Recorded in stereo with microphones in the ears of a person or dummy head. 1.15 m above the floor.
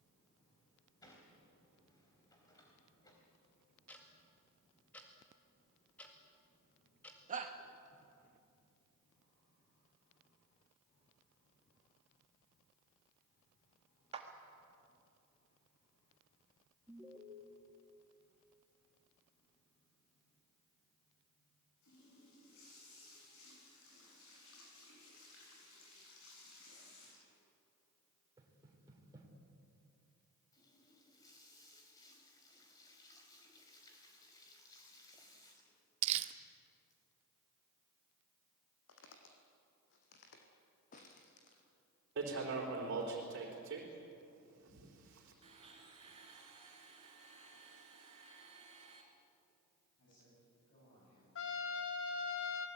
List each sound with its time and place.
1.0 s a sliding door: 15° left (ahead or behind), 4 m
3.9 s ticking: 5° left (ahead or behind), 1.9 m
7.3 s a shout: 40° right (ahead or behind), 2 m
14.1 s a clap: 35° right (ahead or behind), 1.9 m
16.9 s an alarm: 5° right (ahead or behind), 1.5 m
21.8 s a running tap: 70° left (ahead or behind), 7.5 m
28.4 s knocking: 20° right (ahead or behind), 4 m
30.5 s a running tap: 25° left (ahead or behind), 4 m
36.0 s crumpling: 40° right (ahead or behind), 1.0 m
38.9 s footsteps: 75° left (ahead or behind), 4 m; by 41.6 s 40° left (ahead or behind), 4 m
42.2 s hammering: 70° right (ahead or behind), 4 m
45.4 s a blender: 40° right (ahead or behind), 3 m
50.0 s a man speaking: 40° left (ahead or behind), 9.5 m
51.4 s a trumpet: 65° left (ahead or behind), 1.5 m